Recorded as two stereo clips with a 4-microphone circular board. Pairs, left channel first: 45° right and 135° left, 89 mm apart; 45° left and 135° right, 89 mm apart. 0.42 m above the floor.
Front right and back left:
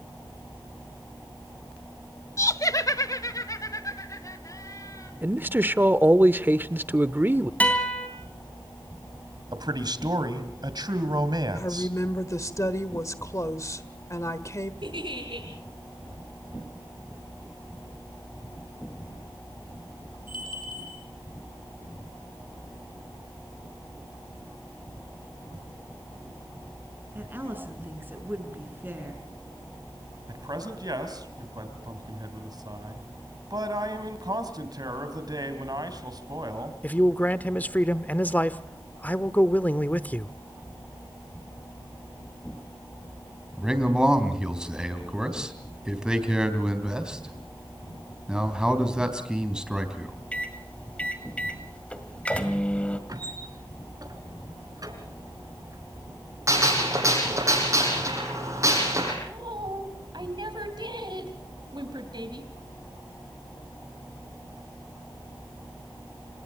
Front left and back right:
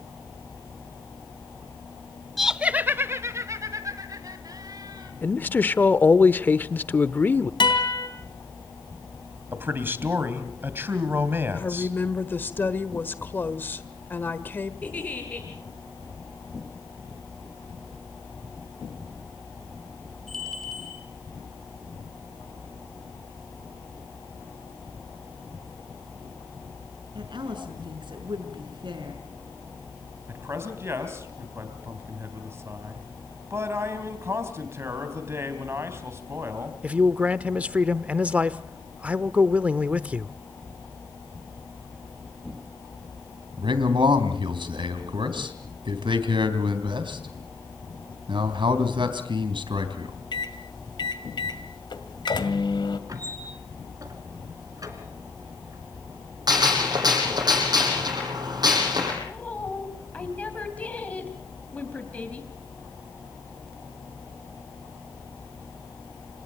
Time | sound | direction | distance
2.4 | laughter | 45° right | 0.9 m
5.2 | a man speaking | 90° left | 0.9 m
7.6 | a guitar | 25° left | 3.5 m
9.5 | a man speaking | 160° left | 3 m
11.6 | a woman speaking | 10° right | 1.4 m
14.8 | a giggle | 120° left | 6 m
20.3 | a bell | 40° right | 8.5 m
27.1 | a woman speaking | 160° right | 5.5 m
30.3 | a man speaking | 170° left | 3 m
36.8 | a man speaking | 85° right | 0.8 m
43.6 | a man speaking | 145° right | 3 m
50.3 | a microwave | 30° left | 2.0 m
53.1 | a squeak | straight behind | 3.5 m
56.5 | a gunshot | 170° right | 9 m
59.2 | a woman speaking | 115° left | 3 m